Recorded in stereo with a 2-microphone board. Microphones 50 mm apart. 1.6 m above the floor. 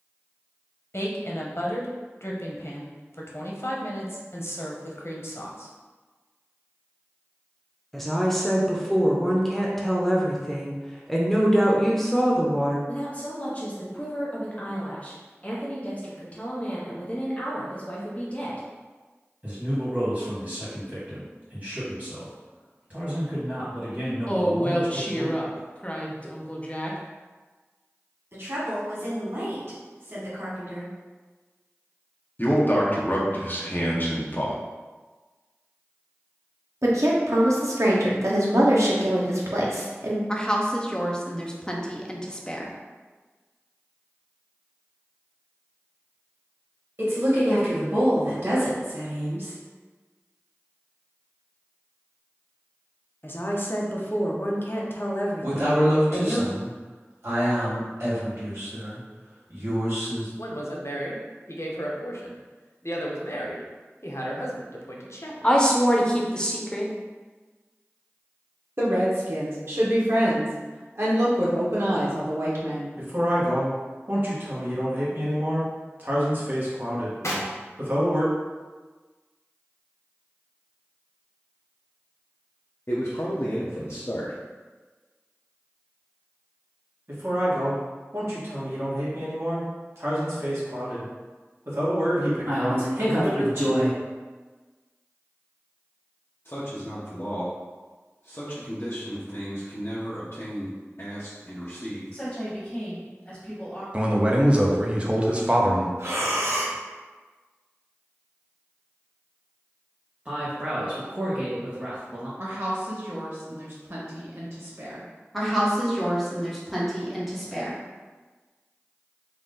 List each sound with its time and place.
0.9 s a woman speaking: 65° left (ahead or behind), 0.7 m
7.9 s a woman speaking: centre (ahead or behind), 0.5 m
12.9 s a woman speaking: 30° left (ahead or behind), 1.1 m
19.4 s a man speaking: 35° right (ahead or behind), 1.5 m
24.3 s a woman speaking: 30° left (ahead or behind), 0.7 m
28.3 s a woman speaking: 60° right (ahead or behind), 1.6 m
32.4 s a man speaking: 45° left (ahead or behind), 0.8 m
36.8 s a woman speaking: 85° right, 0.8 m
40.3 s a woman speaking: 15° left (ahead or behind), 0.5 m
47.0 s a woman speaking: 50° right (ahead or behind), 1.6 m
53.2 s a woman speaking: 50° left (ahead or behind), 0.7 m
55.4 s a man speaking: 65° right (ahead or behind), 1.9 m
60.4 s a woman speaking: 70° left (ahead or behind), 0.6 m
65.4 s a woman speaking: 15° left (ahead or behind), 0.6 m
68.8 s a woman speaking: 60° right (ahead or behind), 1.0 m
73.0 s a man speaking: 40° right (ahead or behind), 1.1 m
77.2 s knocking: 75° left (ahead or behind), 0.7 m
82.9 s a man speaking: 65° left (ahead or behind), 0.5 m
87.1 s a man speaking: 60° right (ahead or behind), 1.5 m
92.5 s a man speaking: 60° right (ahead or behind), 2.0 m
96.5 s a man speaking: 55° left (ahead or behind), 0.9 m
102.1 s a woman speaking: 20° left (ahead or behind), 1.7 m
103.9 s a man speaking: 25° right (ahead or behind), 0.6 m
106.0 s breathing: 65° right (ahead or behind), 0.6 m
110.2 s a woman speaking: 30° right (ahead or behind), 0.8 m
112.4 s a woman speaking: 60° right (ahead or behind), 1.2 m
115.3 s a woman speaking: centre (ahead or behind), 1.2 m